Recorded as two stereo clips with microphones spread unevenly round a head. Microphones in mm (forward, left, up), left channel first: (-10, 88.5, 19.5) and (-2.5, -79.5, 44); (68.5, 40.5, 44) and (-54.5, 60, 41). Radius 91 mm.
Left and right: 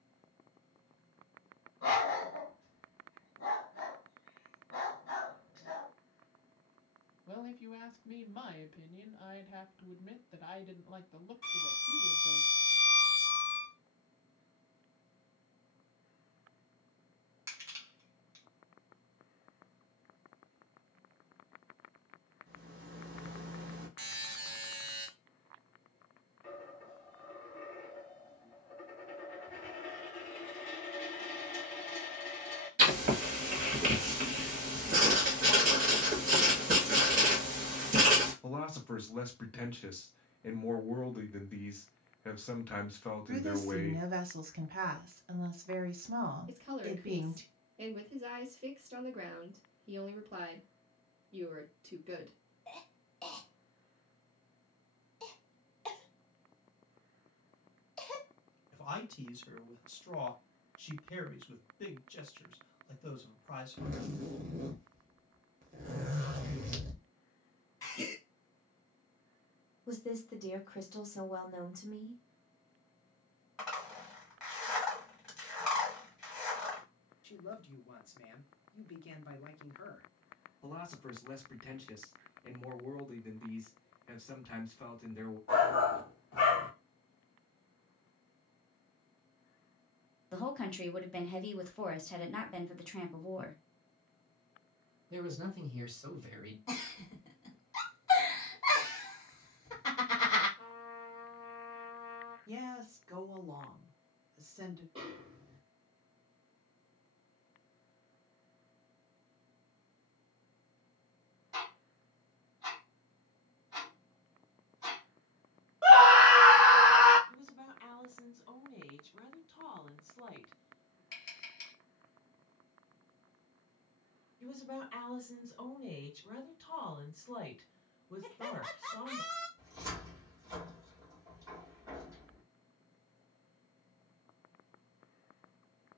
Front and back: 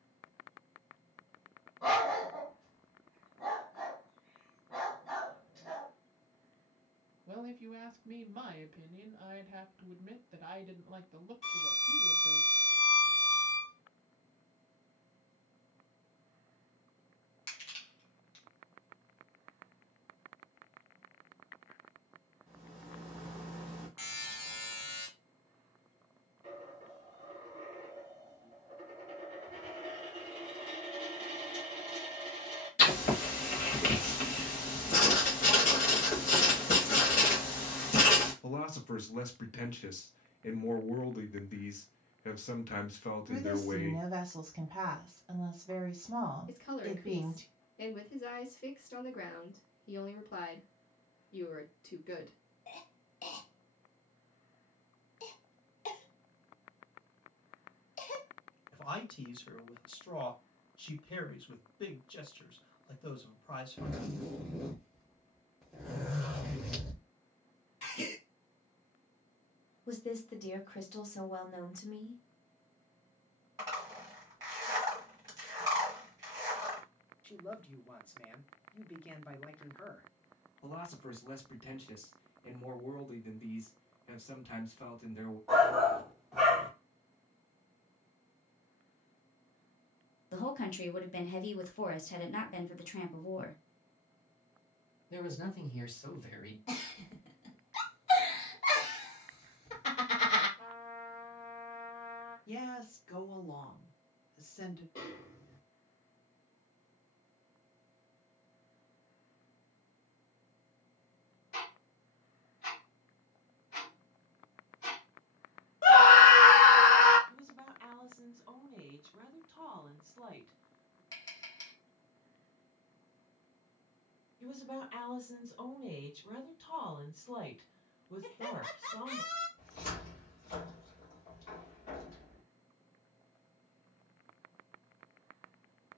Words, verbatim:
Well, if you ask me my opinion, I'd have to admit that I didn't like the looks of a few of those. Philosophers less pretentious and more worldly than these have sometimes felt Through in their way. Through the sea no vessels can pass, unless very small. His color it increased, being and with his eyes fixed on the ground, he only replied, "You are too good." If I tease her with a straw, she parries with big gestures like those of a prize fighter. Was this the dear crystal so well known to me? She loved you once, man. You began by liking her. Philosophers less pretentious and more worldly than these have sometimes felt in their... The whole country would have been heavy with forest had it not been for the tramp of war. There was nothing here so varied. Yes, go along. Ascended. He was about Allison's own age, rather tall and slight. He was about Allison's own age, rather tall and slight, with dark, somber...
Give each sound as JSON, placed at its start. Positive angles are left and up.
{"t": 1.8, "sound": "a dog barking", "azimuth_deg": 80, "distance_m": 1.4}
{"t": 7.3, "sound": "a woman speaking", "azimuth_deg": 155, "distance_m": 0.6}
{"t": 11.4, "sound": "a violin", "azimuth_deg": 20, "distance_m": 1.8}
{"t": 17.5, "sound": "crushing", "azimuth_deg": -35, "distance_m": 0.7}
{"t": 22.5, "sound": "a rattle", "azimuth_deg": -100, "distance_m": 0.7}
{"t": 24.0, "sound": "a buzzer", "azimuth_deg": -65, "distance_m": 0.7}
{"t": 26.4, "sound": "a dropped coin", "azimuth_deg": -170, "distance_m": 1.1}
{"t": 32.8, "sound": "writing", "azimuth_deg": -40, "distance_m": 1.0}
{"t": 38.4, "sound": "a man speaking", "azimuth_deg": 10, "distance_m": 0.8}
{"t": 43.3, "sound": "a woman speaking", "azimuth_deg": -120, "distance_m": 0.6}
{"t": 46.5, "sound": "a woman speaking", "azimuth_deg": -35, "distance_m": 0.8}
{"t": 52.7, "sound": "a cough", "azimuth_deg": 10, "distance_m": 0.7}
{"t": 58.7, "sound": "a man speaking", "azimuth_deg": 40, "distance_m": 1.2}
{"t": 63.8, "sound": "a zipper", "azimuth_deg": -95, "distance_m": 0.5}
{"t": 67.8, "sound": "a gasp", "azimuth_deg": 15, "distance_m": 1.4}
{"t": 69.9, "sound": "a woman speaking", "azimuth_deg": 20, "distance_m": 1.2}
{"t": 73.6, "sound": "a zipper", "azimuth_deg": -150, "distance_m": 1.2}
{"t": 77.2, "sound": "a man speaking", "azimuth_deg": 70, "distance_m": 0.8}
{"t": 80.6, "sound": "a man speaking", "azimuth_deg": 30, "distance_m": 1.6}
{"t": 85.5, "sound": "a shout", "azimuth_deg": 80, "distance_m": 0.9}
{"t": 90.3, "sound": "a woman speaking", "azimuth_deg": 5, "distance_m": 0.8}
{"t": 95.1, "sound": "a man speaking", "azimuth_deg": -25, "distance_m": 1.4}
{"t": 96.7, "sound": "a giggle", "azimuth_deg": 20, "distance_m": 1.4}
{"t": 100.6, "sound": "a trumpet", "azimuth_deg": -65, "distance_m": 0.9}
{"t": 102.5, "sound": "a woman speaking", "azimuth_deg": -15, "distance_m": 1.1}
{"t": 105.0, "sound": "a snare drum", "azimuth_deg": -25, "distance_m": 1.1}
{"t": 111.5, "sound": "ticking", "azimuth_deg": -20, "distance_m": 1.6}
{"t": 115.8, "sound": "a scream", "azimuth_deg": 0, "distance_m": 0.7}
{"t": 117.3, "sound": "a woman speaking", "azimuth_deg": 95, "distance_m": 1.2}
{"t": 121.1, "sound": "tapping", "azimuth_deg": 50, "distance_m": 1.1}
{"t": 124.4, "sound": "a woman speaking", "azimuth_deg": 20, "distance_m": 1.7}
{"t": 128.2, "sound": "laughter", "azimuth_deg": 0, "distance_m": 0.6}
{"t": 129.6, "sound": "a cupboard door", "azimuth_deg": -15, "distance_m": 1.2}